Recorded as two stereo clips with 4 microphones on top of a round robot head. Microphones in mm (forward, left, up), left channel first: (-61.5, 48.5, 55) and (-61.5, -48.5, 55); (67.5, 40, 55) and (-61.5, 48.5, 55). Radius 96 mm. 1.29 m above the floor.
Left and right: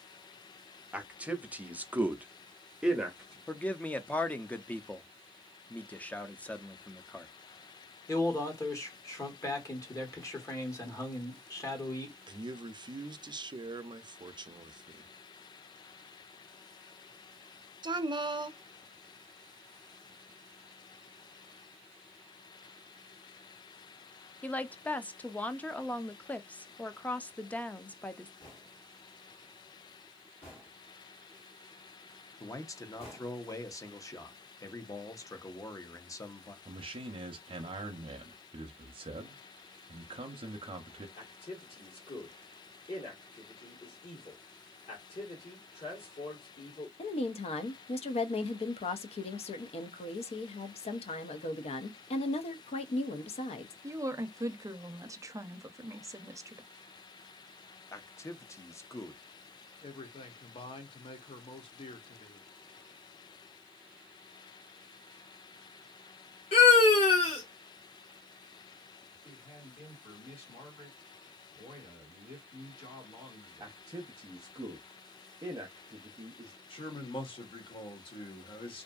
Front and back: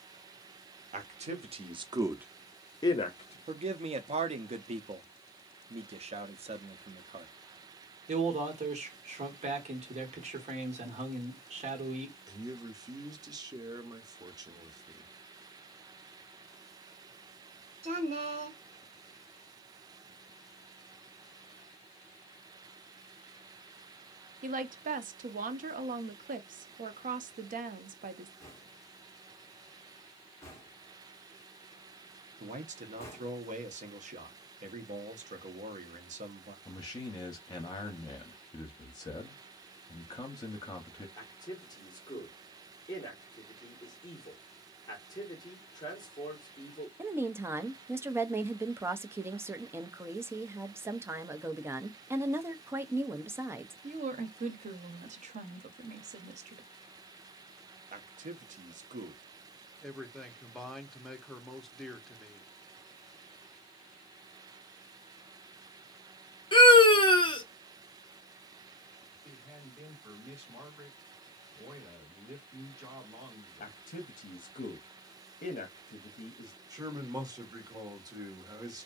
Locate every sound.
0.9 s a man speaking: 165° right, 1.0 m; by 3.4 s 5° right, 0.7 m
3.5 s a man speaking: 160° left, 0.6 m
8.1 s a man speaking: 145° left, 1.3 m
12.3 s a man speaking: 125° right, 0.5 m
17.8 s a woman speaking: 135° right, 0.6 m
24.4 s a woman speaking: 165° left, 0.6 m
28.4 s knocking: 65° left, 1.3 m
32.4 s a man speaking: 145° left, 0.8 m
36.6 s a man speaking: 60° right, 0.5 m
41.2 s a man speaking: 55° left, 1.2 m
47.0 s a woman speaking: 105° left, 0.6 m
53.8 s a woman speaking: 150° right, 0.6 m
57.9 s a man speaking: 150° left, 0.6 m
59.8 s a man speaking: 85° left, 0.9 m
66.5 s a scream: 50° left, 0.8 m
69.1 s a man speaking: 100° left, 2.0 m
73.6 s a man speaking: 25° right, 0.5 m
76.7 s a man speaking: 115° left, 1.3 m